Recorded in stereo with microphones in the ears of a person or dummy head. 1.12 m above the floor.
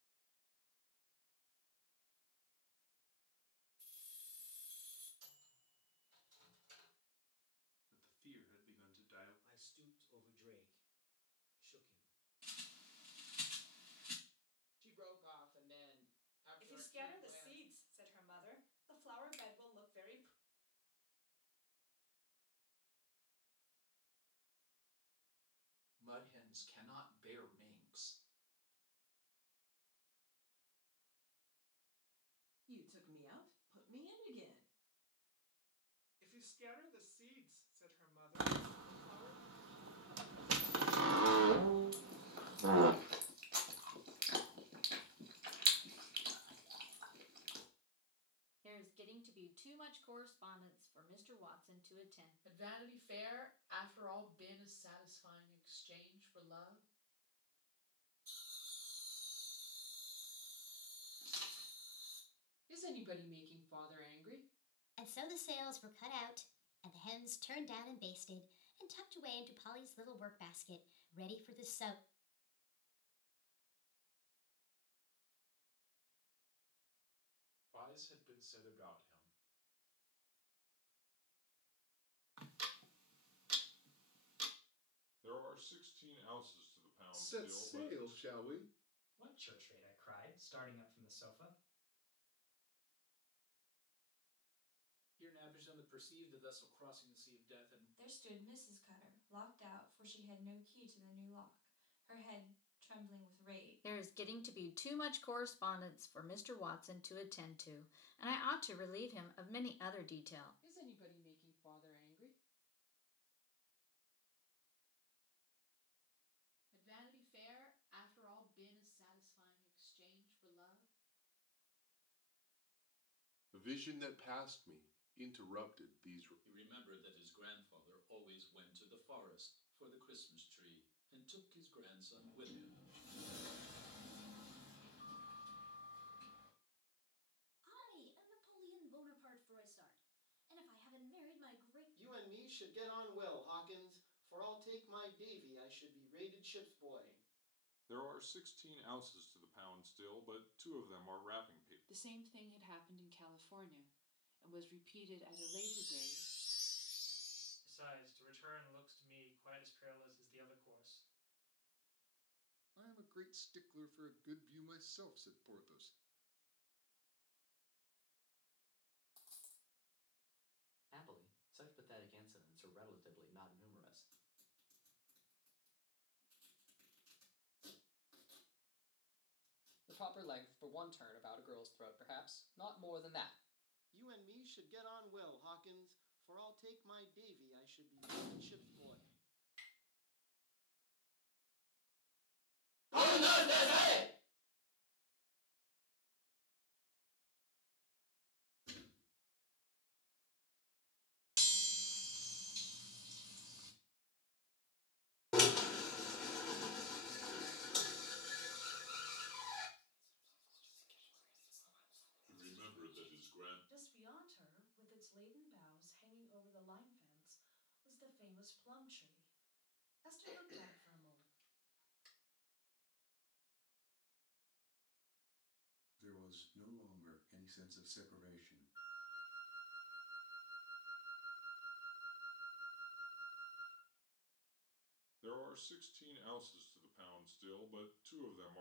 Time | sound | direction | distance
3.8 | keys jangling | 50° right (ahead or behind) | 1.9 m
5.2 | a microwave | 90° right | 3.5 m
7.9 | a man speaking | 65° right (ahead or behind) | 2.5 m
9.4 | a man speaking | 80° right | 3.5 m
12.4 | a bird | 45° right (ahead or behind) | 1.1 m
14.8 | a woman speaking | 65° right (ahead or behind) | 1.3 m
16.6 | a woman speaking | 80° right | 3.5 m
19.3 | a finger snap | 65° right (ahead or behind) | 1.0 m
26.0 | a woman speaking | 80° right | 3 m
32.7 | a woman speaking | 75° right (ahead or behind) | 1.0 m
36.2 | a woman speaking | 50° right (ahead or behind) | 2.0 m
38.4 | a door slam | 70° right (ahead or behind) | 0.5 m
41.9 | chewing | 50° right (ahead or behind) | 1.1 m
48.6 | a woman speaking | 35° right (ahead or behind) | 1.0 m
52.4 | a woman speaking | 85° right | 4 m
58.2 | laughter | 90° right | 4 m
61.2 | crushing | 80° right | 2.0 m
62.7 | a woman speaking | 75° right (ahead or behind) | 1.4 m
65.0 | a woman speaking | 45° left (ahead or behind) | 0.8 m
77.7 | a man speaking | 65° right (ahead or behind) | 2.5 m
82.4 | ticking | 75° right (ahead or behind) | 0.6 m
85.2 | a man speaking | 35° right (ahead or behind) | 0.9 m
87.1 | a man speaking | 60° right (ahead or behind) | 2.5 m
89.2 | a man speaking | 80° right | 4 m
95.2 | a man speaking | 75° right (ahead or behind) | 3.5 m
98.0 | a woman speaking | 75° right (ahead or behind) | 4 m
103.8 | a woman speaking | 15° left (ahead or behind) | 0.5 m
110.6 | a woman speaking | 10° left (ahead or behind) | 0.9 m
116.7 | a woman speaking | 55° right (ahead or behind) | 1.9 m
123.5 | a man speaking | 40° right (ahead or behind) | 0.7 m
126.5 | a man speaking | 80° right | 1.9 m
132.2 | a sliding door | 65° right (ahead or behind) | 3 m
137.6 | a woman speaking | 80° right | 1.5 m
142.0 | a man speaking | 80° right | 2.5 m
147.9 | a man speaking | 20° right (ahead or behind) | 0.6 m
151.9 | a woman speaking | 30° right (ahead or behind) | 0.6 m
155.3 | a chime | 30° right (ahead or behind) | 0.9 m
157.7 | a man speaking | 80° right | 3 m
162.8 | a man speaking | 70° right (ahead or behind) | 0.7 m
169.2 | a dropped coin | 30° right (ahead or behind) | 1.1 m
170.9 | a man speaking | 25° right (ahead or behind) | 1.6 m
174.1 | tearing paper | 80° right | 3 m
179.9 | a man speaking | 20° left (ahead or behind) | 0.8 m
183.9 | a man speaking | 65° right (ahead or behind) | 0.6 m
188.0 | a gunshot | 80° right | 1.3 m
189.6 | tapping | 85° right | 3 m
192.9 | a shout | 85° right | 2.5 m
198.7 | a thud | 80° right | 3 m
201.4 | a chime | 20° right (ahead or behind) | 0.8 m
205.3 | a drill | centre (ahead or behind) | 0.8 m
209.8 | whispering | 30° right (ahead or behind) | 1.1 m
212.3 | a man speaking | 80° right | 3 m
213.7 | a woman speaking | 75° right (ahead or behind) | 4 m
220.2 | throat clearing | 60° right (ahead or behind) | 1.8 m
226.0 | a man speaking | 65° right (ahead or behind) | 2 m
228.8 | a flute | 20° right (ahead or behind) | 0.7 m
235.2 | a man speaking | 55° right (ahead or behind) | 1.9 m